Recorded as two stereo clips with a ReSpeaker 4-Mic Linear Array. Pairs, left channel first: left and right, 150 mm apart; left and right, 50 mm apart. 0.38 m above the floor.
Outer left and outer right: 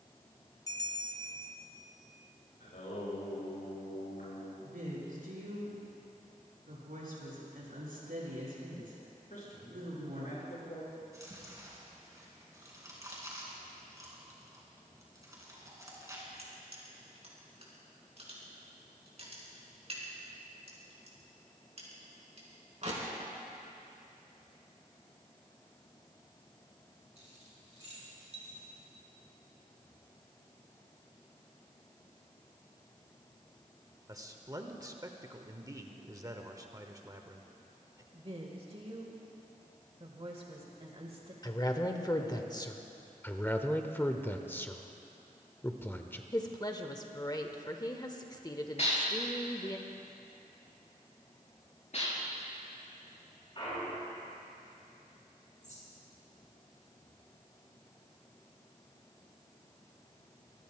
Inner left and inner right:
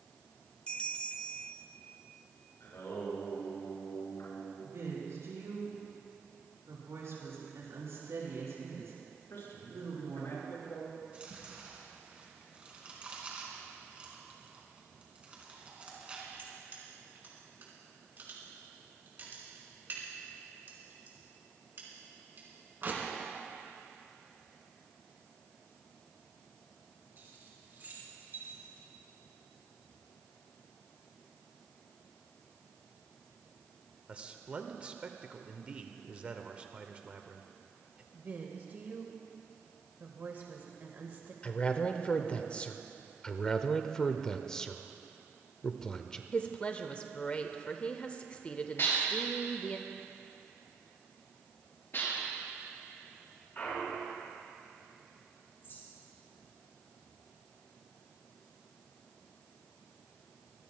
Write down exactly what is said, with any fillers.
Did to you the voice was as unsteady as his, just a little more echo. A splendid spectacle indeed is that of our spider's labyrinth. Viz, to you, the voice was an unsteady... I rather inferred that, sir. I rather inferred that, sir, replied John. His pleasure was great, for he has succeeded in seeing the...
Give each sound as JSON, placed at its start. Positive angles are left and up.
{"t": 0.7, "sound": "a bell", "side_deg": 25, "distance_m": 1.2}
{"t": 2.6, "sound": "singing", "side_deg": 75, "distance_m": 6.5}
{"t": 4.6, "sound": "a woman speaking", "side_deg": -70, "distance_m": 5.5}
{"t": 9.3, "sound": "a man speaking", "side_deg": 65, "distance_m": 6.0}
{"t": 11.0, "sound": "chewing", "side_deg": -25, "distance_m": 3.5}
{"t": 16.3, "sound": "crushing", "side_deg": -45, "distance_m": 4.5}
{"t": 22.8, "sound": "crushing", "side_deg": -50, "distance_m": 3.5}
{"t": 27.2, "sound": "keys jangling", "side_deg": -45, "distance_m": 4.5}
{"t": 34.1, "sound": "a man speaking", "side_deg": -25, "distance_m": 1.1}
{"t": 38.1, "sound": "a woman speaking", "side_deg": -40, "distance_m": 1.8}
{"t": 41.4, "sound": "a man speaking", "side_deg": 25, "distance_m": 1.1}
{"t": 43.2, "sound": "a man speaking", "side_deg": 15, "distance_m": 0.9}
{"t": 46.3, "sound": "a woman speaking", "side_deg": 25, "distance_m": 0.9}
{"t": 48.8, "sound": "dishes clattering", "side_deg": 50, "distance_m": 5.5}
{"t": 53.5, "sound": "a clunk", "side_deg": 35, "distance_m": 6.5}
{"t": 55.6, "sound": "a bird", "side_deg": 55, "distance_m": 4.5}